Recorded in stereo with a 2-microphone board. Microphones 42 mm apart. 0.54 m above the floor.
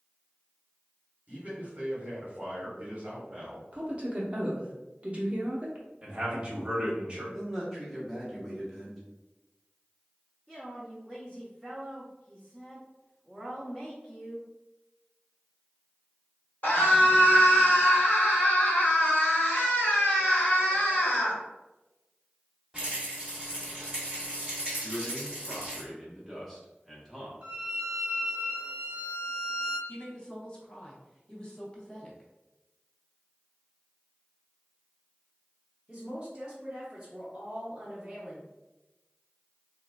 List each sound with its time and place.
1.3 s a man speaking: 35° right (ahead or behind), 1.2 m
3.7 s a woman speaking: 35° right (ahead or behind), 0.8 m
6.0 s a man speaking: 25° right (ahead or behind), 0.9 m
7.3 s a man speaking: centre (ahead or behind), 1.0 m
10.5 s a woman speaking: 5° left (ahead or behind), 0.9 m
16.6 s a scream: 50° left (ahead or behind), 1.4 m
22.7 s a rattle: 20° right (ahead or behind), 1.3 m
24.8 s a man speaking: 5° left (ahead or behind), 0.7 m
27.4 s a violin: 30° right (ahead or behind), 1.1 m
29.9 s a woman speaking: 20° left (ahead or behind), 0.7 m
35.9 s a woman speaking: 20° right (ahead or behind), 0.8 m